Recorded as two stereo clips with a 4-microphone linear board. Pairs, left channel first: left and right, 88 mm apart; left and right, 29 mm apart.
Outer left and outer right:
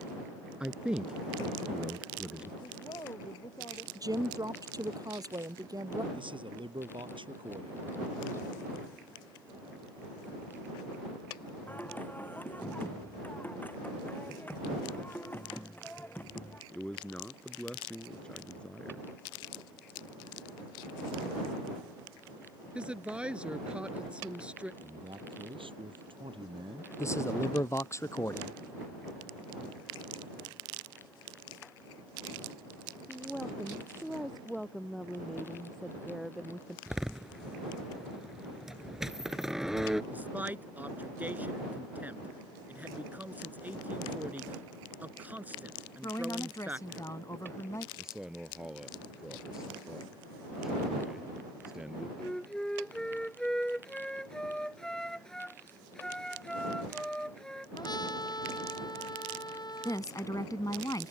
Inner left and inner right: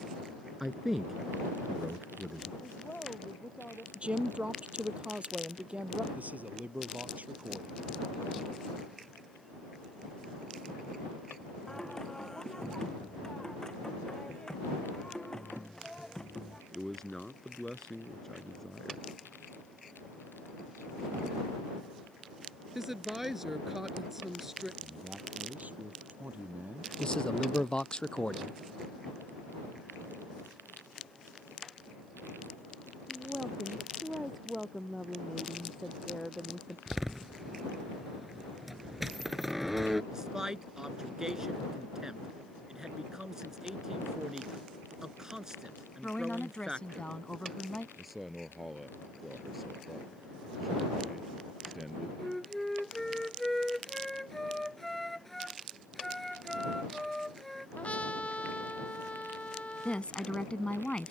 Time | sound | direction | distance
0.6 | a man speaking | 10° right (ahead or behind) | ?
2.6 | a woman speaking | 60° left (ahead or behind) | ?
4.0 | a woman speaking | 45° right (ahead or behind) | ?
6.1 | a man speaking | 75° right (ahead or behind) | ?
11.7 | singing | 20° left (ahead or behind) | ?
16.7 | a man speaking | 10° left (ahead or behind) | ?
22.8 | a woman speaking | 15° right (ahead or behind) | ?
24.8 | a man speaking | 75° right (ahead or behind) | ?
27.0 | a man speaking | 35° left (ahead or behind) | ?
33.1 | a woman speaking | centre (ahead or behind) | ?
36.9 | a door slam | 5° right (ahead or behind) | ?
40.1 | a man speaking | 20° right (ahead or behind) | ?
46.0 | a woman speaking | 40° left (ahead or behind) | ?
48.0 | a man speaking | 5° right (ahead or behind) | ?
52.2 | a flute | 5° left (ahead or behind) | ?
57.8 | a trumpet | 50° left (ahead or behind) | ?
59.9 | a woman speaking | 45° left (ahead or behind) | ?